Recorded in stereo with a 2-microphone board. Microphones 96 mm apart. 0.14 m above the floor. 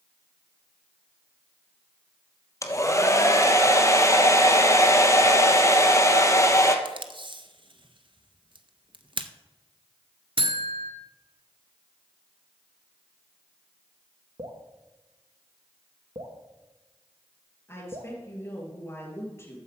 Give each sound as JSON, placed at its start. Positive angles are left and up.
{"t": 2.6, "sound": "a hair dryer", "side_deg": 30, "distance_m": 1.0}
{"t": 6.8, "sound": "tape being pulled", "side_deg": -55, "distance_m": 0.7}
{"t": 10.4, "sound": "a buzzer", "side_deg": -55, "distance_m": 1.4}
{"t": 14.4, "sound": "dripping", "side_deg": -65, "distance_m": 1.8}
{"t": 17.7, "sound": "a woman speaking", "side_deg": 25, "distance_m": 3.0}